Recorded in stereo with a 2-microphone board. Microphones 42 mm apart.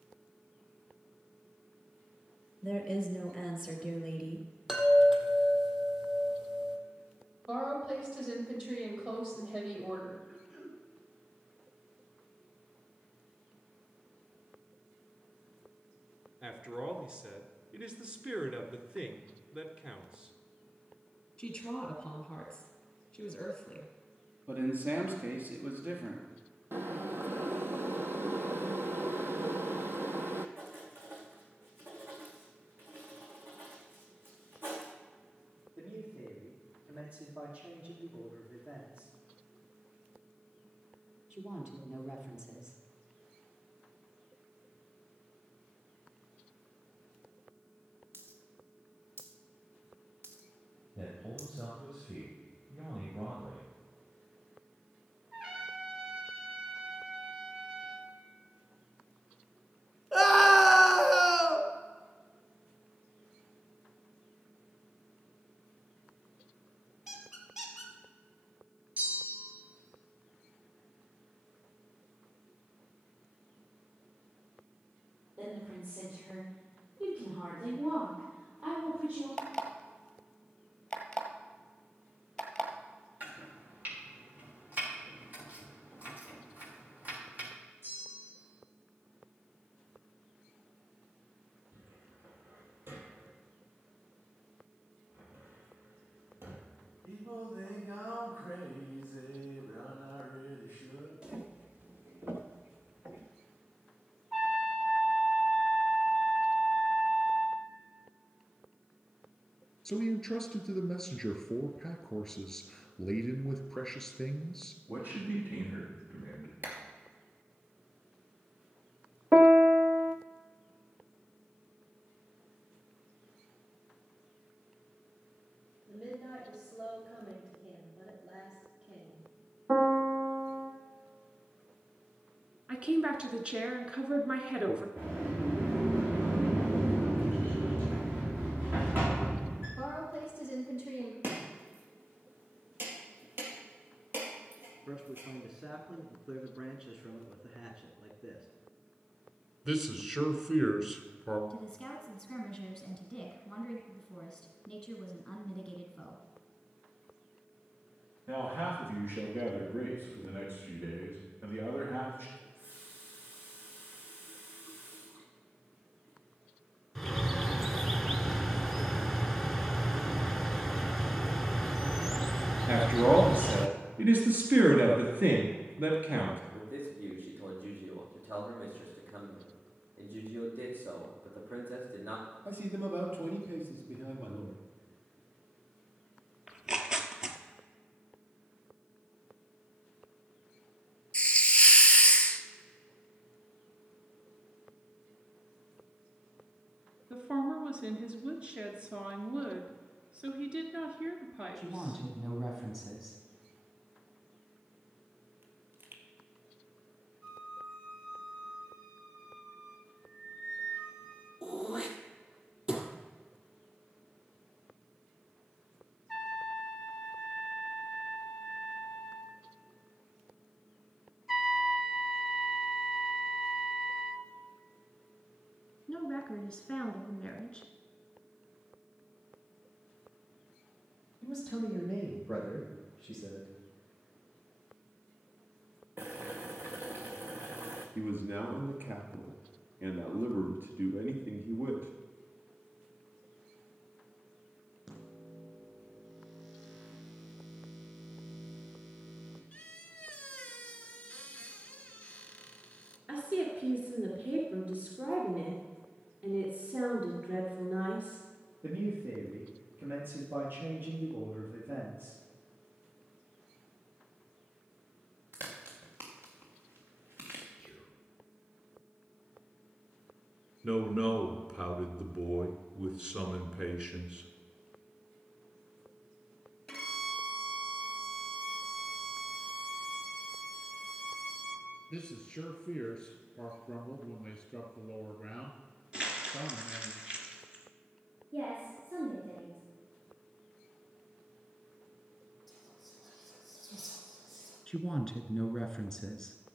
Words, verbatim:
There is no answer, dear lady. Varro placed his infantry in close and heavy order. After all, he said, it is the spirit of the thing that counts. She trod upon hearts. She was earthly. But in Sam's case, it was different. The new theory commences by changing the order of events. She wanted no references. Then pulled himself to his feet, yawning broadly. Then the prince said to her, "You can hardly walk. I will put you on." People think I'm crazy, but I'm not really sure. So he entrusted to the messenger four pack horses laden with precious things. What should detain her? Demanded. The midnight was slow coming to him, but at last it came. I came back to the chair and covered my head over. First we find a sapling and clear the branches from it with the hatchet, like this. This is sure fierce, Pop. To the scouts and skirmishers and to Dick, wandering through the forest, nature was an unmitigated foe. Now half of you shall gather grapes for the next few days, and the other half... After all, he said, it is the spirit of the thing that counts. With this view, she told Jujio to tell her mistress to come here. And Jujio did so, but the princess did not. I see them about twenty paces behind my lord. The farmer was in his woodshed sawing wood, so he did not hear the pipes. She wanted no references. No record is found of the marriage. You must tell me your name, brother, she said. He was now in the capital, and at liberty to do anything he would. I see a piece in the paper describing it, and it sounded dreadful nice. The new theory commences by changing the order of events. No, no, pouted the boy with some impatience. This is sure fierce, Park grumbled when they struck the lower ground. Some men. Yes, some new things. She wanted no references.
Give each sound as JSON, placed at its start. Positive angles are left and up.
{"t": 2.6, "sound": "a woman speaking", "side_deg": -5, "distance_m": 3.0}
{"t": 4.7, "sound": "a chime", "side_deg": -5, "distance_m": 1.7}
{"t": 7.5, "sound": "a woman speaking", "side_deg": -25, "distance_m": 4.5}
{"t": 10.3, "sound": "throat clearing", "side_deg": -20, "distance_m": 4.0}
{"t": 16.4, "sound": "a man speaking", "side_deg": -20, "distance_m": 1.3}
{"t": 21.4, "sound": "a woman speaking", "side_deg": 15, "distance_m": 2.5}
{"t": 24.5, "sound": "a man speaking", "side_deg": -40, "distance_m": 2.0}
{"t": 26.7, "sound": "boiling", "side_deg": -65, "distance_m": 0.8}
{"t": 30.6, "sound": "writing", "side_deg": -60, "distance_m": 3.5}
{"t": 35.8, "sound": "a man speaking", "side_deg": -30, "distance_m": 4.5}
{"t": 41.3, "sound": "a woman speaking", "side_deg": -20, "distance_m": 2.0}
{"t": 48.1, "sound": "a dropped coin", "side_deg": -65, "distance_m": 1.3}
{"t": 51.0, "sound": "a man speaking", "side_deg": -20, "distance_m": 3.5}
{"t": 55.3, "sound": "a trumpet", "side_deg": -20, "distance_m": 1.5}
{"t": 60.1, "sound": "a scream", "side_deg": -5, "distance_m": 1.0}
{"t": 67.1, "sound": "a squeak", "side_deg": -10, "distance_m": 2.0}
{"t": 69.0, "sound": "a bell", "side_deg": -40, "distance_m": 2.0}
{"t": 75.4, "sound": "a woman speaking", "side_deg": -40, "distance_m": 5.0}
{"t": 79.4, "sound": "an alarm clock", "side_deg": 15, "distance_m": 1.6}
{"t": 83.2, "sound": "chopping", "side_deg": -40, "distance_m": 5.0}
{"t": 87.8, "sound": "a bell", "side_deg": -85, "distance_m": 4.5}
{"t": 91.7, "sound": "a cupboard door", "side_deg": -70, "distance_m": 2.5}
{"t": 97.0, "sound": "singing", "side_deg": -80, "distance_m": 4.5}
{"t": 101.2, "sound": "footsteps", "side_deg": -25, "distance_m": 2.0}
{"t": 104.3, "sound": "a trumpet", "side_deg": -10, "distance_m": 3.5}
{"t": 109.8, "sound": "a man speaking", "side_deg": 5, "distance_m": 1.8}
{"t": 114.9, "sound": "a man speaking", "side_deg": -45, "distance_m": 5.5}
{"t": 116.6, "sound": "a clap", "side_deg": -55, "distance_m": 2.5}
{"t": 119.3, "sound": "a piano", "side_deg": -35, "distance_m": 0.5}
{"t": 125.9, "sound": "a woman speaking", "side_deg": -25, "distance_m": 3.5}
{"t": 129.7, "sound": "a piano", "side_deg": -65, "distance_m": 2.5}
{"t": 132.7, "sound": "a woman speaking", "side_deg": -25, "distance_m": 1.1}
{"t": 135.0, "sound": "a sliding door", "side_deg": -55, "distance_m": 5.0}
{"t": 139.8, "sound": "a woman speaking", "side_deg": -45, "distance_m": 4.5}
{"t": 141.2, "sound": "chopping", "side_deg": -60, "distance_m": 4.0}
{"t": 144.9, "sound": "a man speaking", "side_deg": -20, "distance_m": 1.2}
{"t": 149.7, "sound": "a man speaking", "side_deg": -10, "distance_m": 1.2}
{"t": 151.5, "sound": "a woman speaking", "side_deg": 10, "distance_m": 1.6}
{"t": 158.3, "sound": "a man speaking", "side_deg": -60, "distance_m": 5.0}
{"t": 162.4, "sound": "a running tap", "side_deg": -60, "distance_m": 5.5}
{"t": 166.9, "sound": "a bird", "side_deg": 0, "distance_m": 0.7}
{"t": 172.7, "sound": "a man speaking", "side_deg": -45, "distance_m": 1.8}
{"t": 176.5, "sound": "a man speaking", "side_deg": -60, "distance_m": 4.0}
{"t": 182.4, "sound": "a man speaking", "side_deg": -55, "distance_m": 3.0}
{"t": 186.5, "sound": "tearing paper", "side_deg": -15, "distance_m": 1.0}
{"t": 191.1, "sound": "a hiss", "side_deg": 30, "distance_m": 0.7}
{"t": 197.1, "sound": "a woman speaking", "side_deg": -25, "distance_m": 1.7}
{"t": 201.6, "sound": "a woman speaking", "side_deg": -20, "distance_m": 4.5}
{"t": 205.4, "sound": "a pop", "side_deg": -65, "distance_m": 1.6}
{"t": 207.2, "sound": "a flute", "side_deg": -15, "distance_m": 1.7}
{"t": 211.4, "sound": "throat clearing", "side_deg": -15, "distance_m": 1.7}
{"t": 216.1, "sound": "a trumpet", "side_deg": -5, "distance_m": 1.5}
{"t": 221.3, "sound": "a trumpet", "side_deg": -10, "distance_m": 0.6}
{"t": 225.9, "sound": "a woman speaking", "side_deg": 25, "distance_m": 1.4}
{"t": 231.2, "sound": "a man speaking", "side_deg": -5, "distance_m": 3.5}
{"t": 236.0, "sound": "boiling", "side_deg": -60, "distance_m": 1.8}
{"t": 237.9, "sound": "a man speaking", "side_deg": -55, "distance_m": 1.9}
{"t": 244.9, "sound": "a microwave", "side_deg": -10, "distance_m": 4.0}
{"t": 249.5, "sound": "a squeak", "side_deg": 30, "distance_m": 0.9}
{"t": 253.1, "sound": "a woman speaking", "side_deg": -35, "distance_m": 2.0}
{"t": 258.6, "sound": "a man speaking", "side_deg": -55, "distance_m": 3.0}
{"t": 265.3, "sound": "a crack", "side_deg": -70, "distance_m": 2.5}
{"t": 267.6, "sound": "whispering", "side_deg": -10, "distance_m": 2.0}
{"t": 270.6, "sound": "a man speaking", "side_deg": -20, "distance_m": 1.5}
{"t": 276.7, "sound": "a violin", "side_deg": 5, "distance_m": 2.5}
{"t": 281.9, "sound": "a man speaking", "side_deg": 20, "distance_m": 2.5}
{"t": 285.9, "sound": "crumpling", "side_deg": -25, "distance_m": 1.8}
{"t": 288.3, "sound": "a woman speaking", "side_deg": -50, "distance_m": 3.5}
{"t": 292.5, "sound": "whispering", "side_deg": -10, "distance_m": 4.5}
{"t": 294.7, "sound": "a woman speaking", "side_deg": 15, "distance_m": 1.3}